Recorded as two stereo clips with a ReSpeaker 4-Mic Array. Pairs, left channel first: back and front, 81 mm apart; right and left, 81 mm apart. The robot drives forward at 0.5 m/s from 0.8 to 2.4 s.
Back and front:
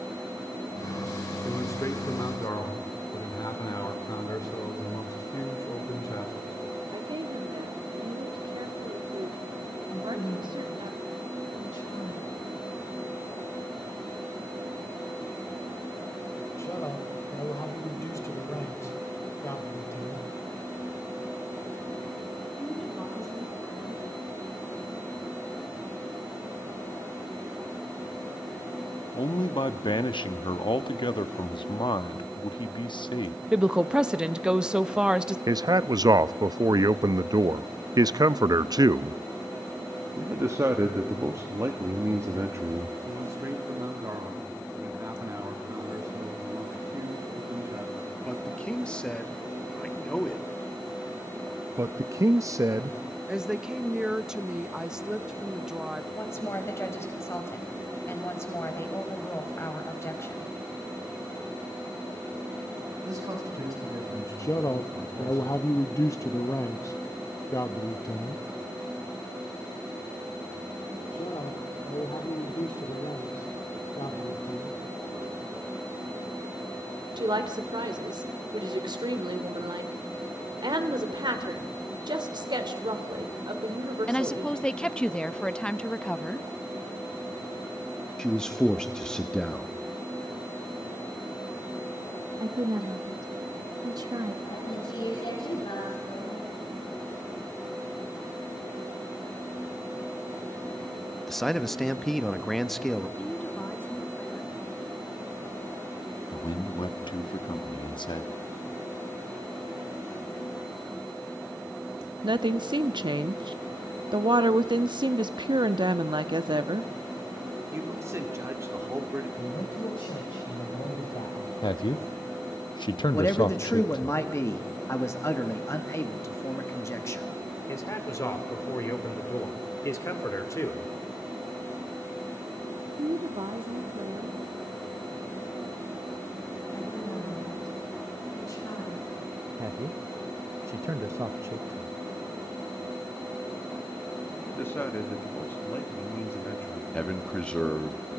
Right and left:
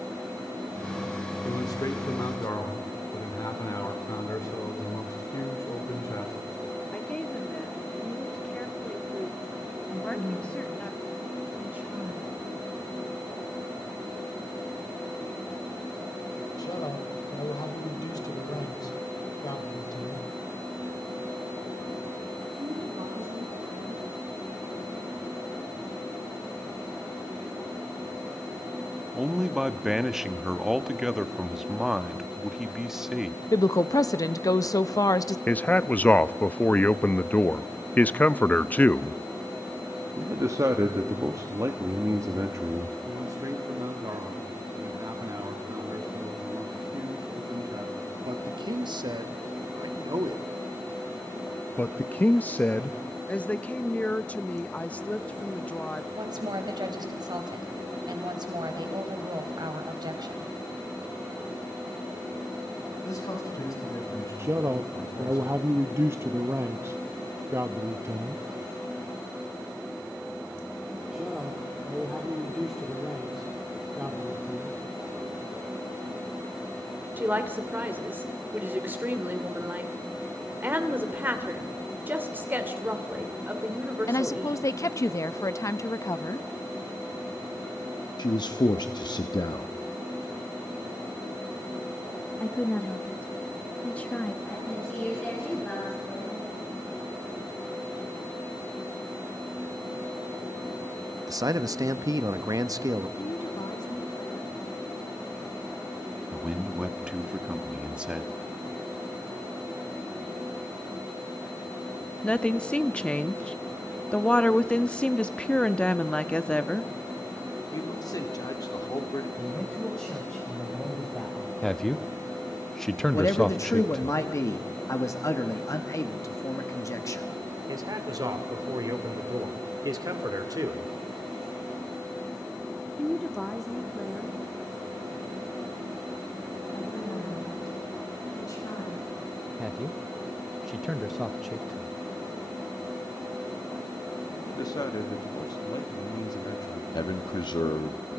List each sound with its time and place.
1.4 s a man speaking: 125° right, 1.7 m; by 6.5 s 140° right, 2 m
6.9 s a woman speaking: 15° right, 2 m
9.9 s a woman speaking: 160° left, 6 m
16.6 s a man speaking: 125° right, 3 m
22.6 s a woman speaking: 90° left, 7 m
29.1 s a man speaking: 175° left, 1.0 m
33.5 s a woman speaking: 75° right, 0.7 m
35.5 s a man speaking: 20° right, 0.6 m
40.2 s a man speaking: 50° left, 1.3 m
43.0 s a man speaking: 50° left, 2 m
48.2 s a man speaking: 100° left, 1.5 m
51.8 s a man speaking: 25° right, 0.6 m
53.3 s a woman speaking: 60° right, 0.6 m
56.1 s a woman speaking: 120° left, 4 m
63.0 s a man speaking: 45° right, 6.5 m
64.4 s a man speaking: 140° left, 0.7 m
71.1 s a man speaking: 170° left, 2.5 m
77.2 s a woman speaking: 25° left, 3 m
84.1 s a woman speaking: 105° right, 0.7 m
88.2 s a man speaking: 100° right, 1.0 m
92.4 s a woman speaking: 20° right, 1.3 m
94.5 s a woman speaking: 165° right, 9 m
101.3 s a man speaking: 95° left, 1.0 m
103.2 s a woman speaking: 110° right, 2 m
106.3 s a man speaking: 165° left, 1.1 m
112.2 s a woman speaking: 15° right, 1.0 m
117.7 s a man speaking: 55° right, 3 m
119.4 s a man speaking: 170° right, 3.5 m
121.6 s a man speaking: 175° right, 0.7 m
123.1 s a man speaking: 130° right, 1.4 m
127.7 s a man speaking: 130° left, 2.5 m
133.0 s a woman speaking: straight ahead, 1.4 m
136.7 s a woman speaking: 135° right, 8 m
139.6 s a man speaking: 10° left, 0.5 m
144.3 s a man speaking: 120° right, 1.3 m
146.9 s a man speaking: 105° right, 1.3 m